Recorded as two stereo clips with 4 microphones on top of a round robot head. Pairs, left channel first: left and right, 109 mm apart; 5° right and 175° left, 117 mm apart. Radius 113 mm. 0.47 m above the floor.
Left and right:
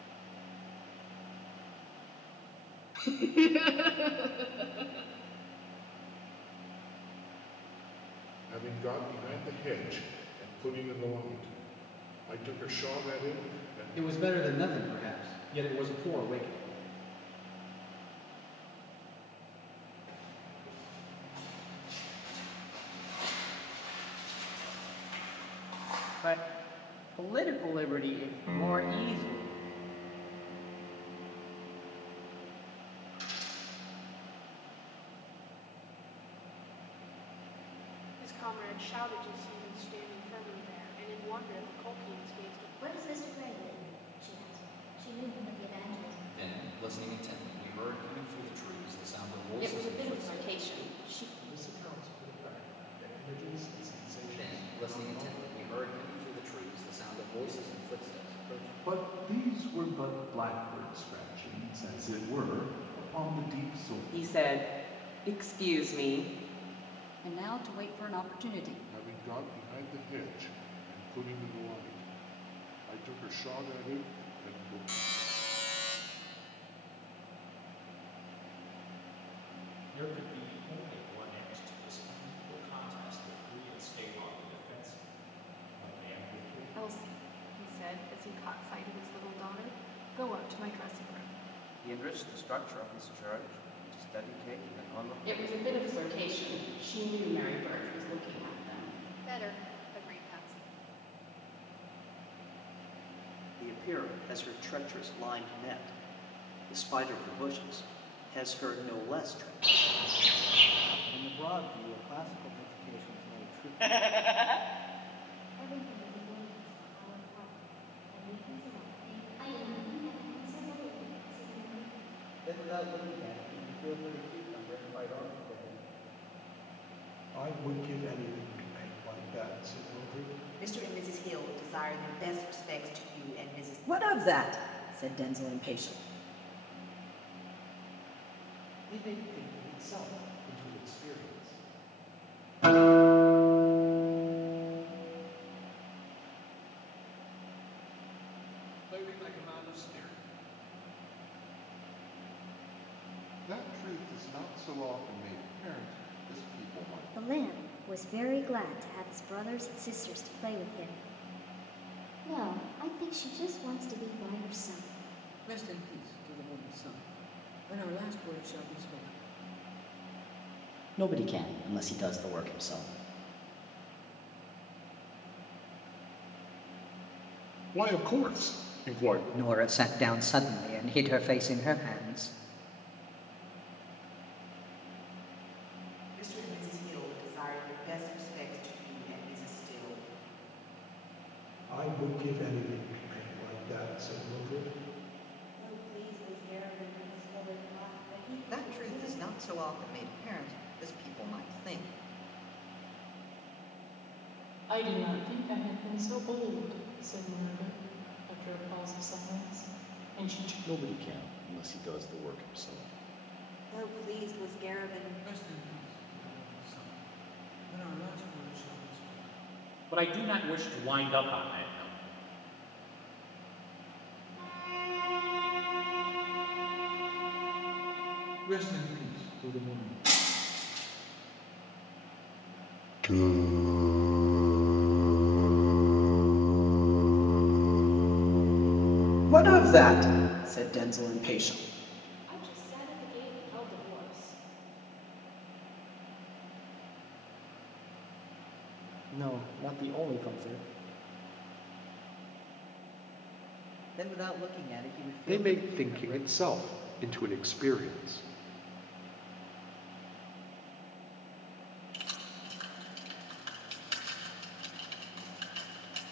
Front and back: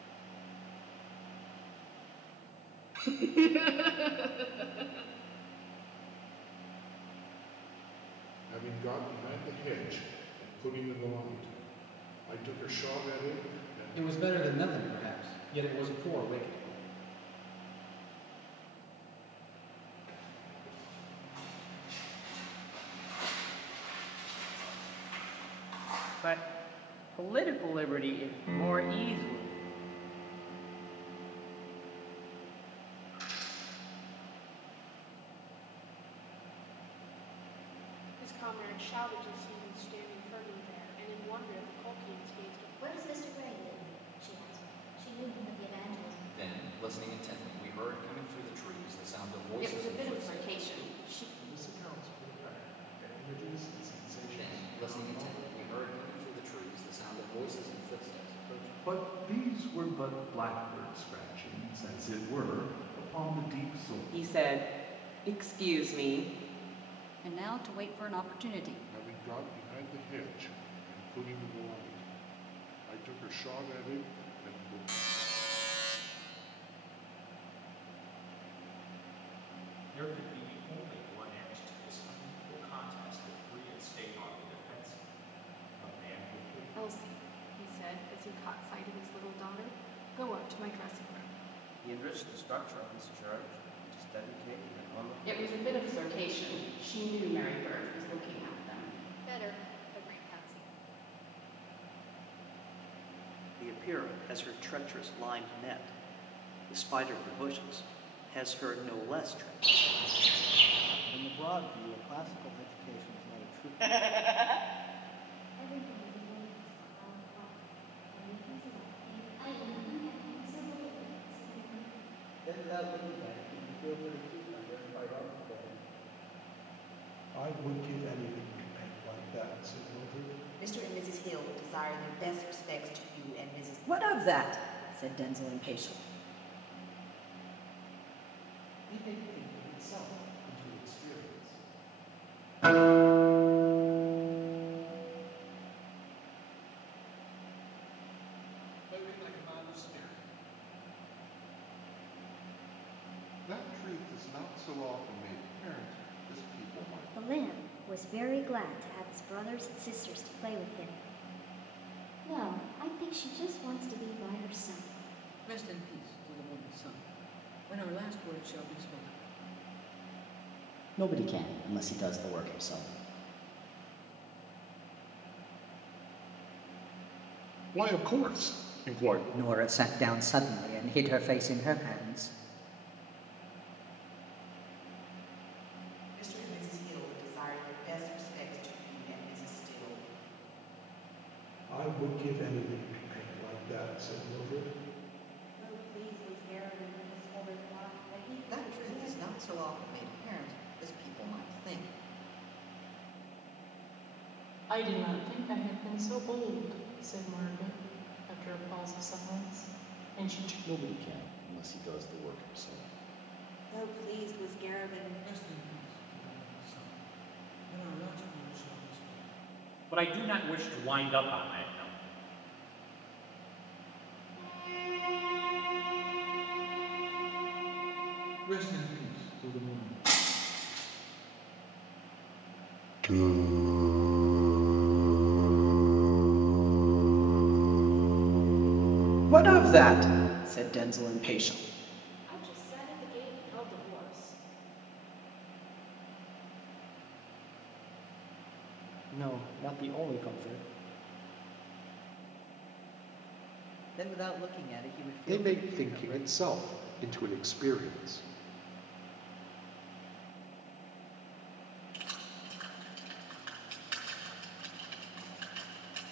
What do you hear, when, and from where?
3.0 s laughter: 125° left, 0.9 m; by 5.1 s 85° right, 1.4 m
8.5 s a man speaking: 5° right, 4 m
13.9 s a man speaking: 35° left, 2.5 m
20.1 s footsteps: 40° right, 2.5 m
26.2 s a man speaking: 70° left, 0.9 m
28.5 s a piano: 45° right, 1.3 m
33.1 s a dropped coin: 70° right, 2.5 m
38.2 s a woman speaking: 20° left, 1.6 m
42.8 s a woman speaking: 15° right, 3.5 m
46.3 s a man speaking: 70° right, 3 m
49.6 s a woman speaking: 70° right, 1.8 m
51.4 s a man speaking: 45° right, 3 m
54.3 s a man speaking: 5° right, 3.5 m
58.8 s a man speaking: 75° right, 1.5 m
64.1 s a woman speaking: 120° left, 1.3 m
67.2 s a woman speaking: 85° left, 1.0 m
68.9 s a man speaking: 105° right, 1.1 m
74.9 s a buzzer: 50° left, 1.3 m
79.9 s a man speaking: 85° right, 4 m
86.8 s a woman speaking: 45° right, 1.4 m
91.8 s a man speaking: 155° left, 1.1 m
95.2 s a woman speaking: 50° right, 4.5 m
99.3 s a woman speaking: 30° left, 1.7 m
103.6 s a man speaking: 100° left, 1.0 m
109.6 s a bird: 15° right, 1.4 m
111.1 s a man speaking: 40° left, 0.8 m
113.8 s laughter: 150° left, 0.9 m
115.6 s a woman speaking: 15° left, 3 m
119.4 s a woman speaking: straight ahead, 3.5 m
122.5 s a man speaking: 5° right, 3 m
127.3 s a man speaking: 15° left, 2.5 m
130.6 s a woman speaking: 40° left, 1.8 m
133.9 s a woman speaking: 125° right, 0.7 m
138.9 s a man speaking: straight ahead, 1.8 m
142.6 s a guitar: 85° right, 1.6 m
148.9 s a man speaking: straight ahead, 2 m
153.5 s a man speaking: 55° right, 1.0 m
157.2 s a woman speaking: 125° right, 0.8 m
162.2 s a woman speaking: 120° right, 1.4 m
165.4 s a man speaking: 75° right, 1.5 m
171.0 s a man speaking: 5° left, 1.0 m
177.7 s a man speaking: 115° left, 0.9 m
179.3 s a man speaking: 155° left, 0.7 m
186.2 s a woman speaking: 15° right, 4.5 m
191.7 s a man speaking: 35° right, 4.5 m
195.6 s a woman speaking: 75° right, 3 m
198.5 s a man speaking: 165° left, 1.2 m
204.7 s a woman speaking: 60° right, 2.5 m
210.7 s a man speaking: 165° right, 1.0 m
213.7 s a woman speaking: 20° left, 1.4 m
215.2 s a man speaking: 10° left, 4 m
219.9 s a man speaking: 65° right, 1.2 m
224.4 s a violin: 35° right, 4 m
228.5 s a man speaking: straight ahead, 1.6 m
230.0 s breaking glass: 75° right, 2 m
233.0 s singing: 130° left, 0.7 m
239.3 s a woman speaking: 70° left, 1.0 m
242.3 s a woman speaking: 55° right, 4 m
249.1 s a man speaking: 75° right, 0.8 m
254.0 s a man speaking: 55° right, 0.7 m
255.3 s a man speaking: 160° right, 0.8 m
261.9 s keys jangling: 105° right, 1.5 m